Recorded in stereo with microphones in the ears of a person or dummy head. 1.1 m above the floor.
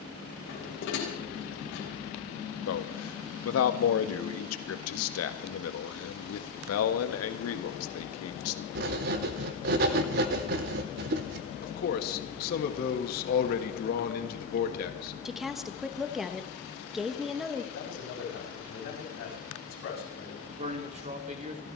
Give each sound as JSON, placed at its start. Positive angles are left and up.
{"t": 0.5, "sound": "dishes clattering", "side_deg": 60, "distance_m": 3.5}
{"t": 2.7, "sound": "a man speaking", "side_deg": 80, "distance_m": 1.5}
{"t": 8.8, "sound": "writing", "side_deg": -50, "distance_m": 1.0}
{"t": 11.6, "sound": "a man speaking", "side_deg": 55, "distance_m": 2.0}
{"t": 15.2, "sound": "a woman speaking", "side_deg": 0, "distance_m": 1.2}
{"t": 17.7, "sound": "a man speaking", "side_deg": 70, "distance_m": 6.0}
{"t": 20.5, "sound": "a man speaking", "side_deg": -30, "distance_m": 1.7}